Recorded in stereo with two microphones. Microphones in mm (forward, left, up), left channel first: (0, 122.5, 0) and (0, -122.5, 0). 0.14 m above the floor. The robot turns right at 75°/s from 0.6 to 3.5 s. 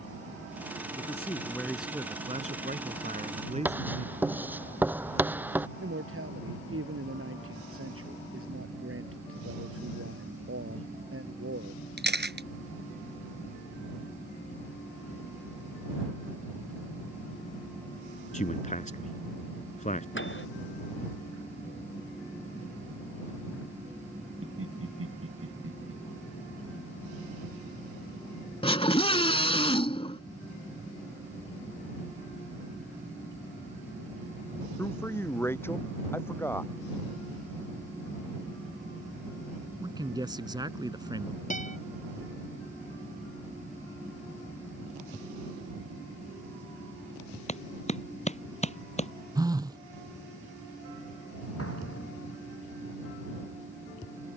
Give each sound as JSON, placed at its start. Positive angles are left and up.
{"t": 1.0, "sound": "a man speaking", "azimuth_deg": 120}
{"t": 3.6, "sound": "writing", "side_deg": -5}
{"t": 5.8, "sound": "a man speaking", "side_deg": -60}
{"t": 12.0, "sound": "a camera shutter", "side_deg": -45}
{"t": 18.3, "sound": "a man speaking", "side_deg": 30}
{"t": 20.1, "sound": "a microwave", "side_deg": 50}
{"t": 24.4, "sound": "laughter", "side_deg": -60}
{"t": 28.6, "sound": "a scream", "side_deg": 20}
{"t": 34.8, "sound": "a man speaking", "side_deg": 10}
{"t": 39.8, "sound": "a man speaking", "side_deg": -15}
{"t": 41.5, "sound": "a guitar", "side_deg": 30}
{"t": 47.5, "sound": "a clap", "side_deg": 25}
{"t": 49.4, "sound": "a phone buzzing", "side_deg": -15}
{"t": 51.6, "sound": "an explosion", "side_deg": 65}